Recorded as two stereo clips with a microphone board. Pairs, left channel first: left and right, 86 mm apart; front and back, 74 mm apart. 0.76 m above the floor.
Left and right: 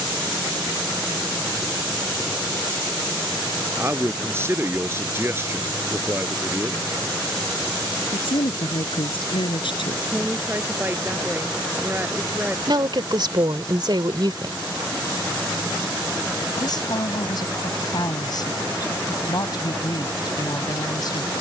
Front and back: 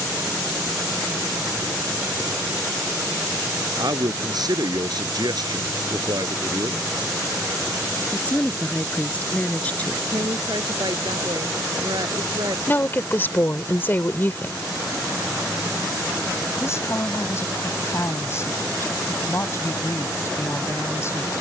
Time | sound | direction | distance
3.8 | a man speaking | 150° right | ?
8.1 | a woman speaking | 70° left | ?
10.1 | a woman speaking | 160° right | ?
12.7 | a woman speaking | 60° right | ?
16.6 | a woman speaking | 55° left | ?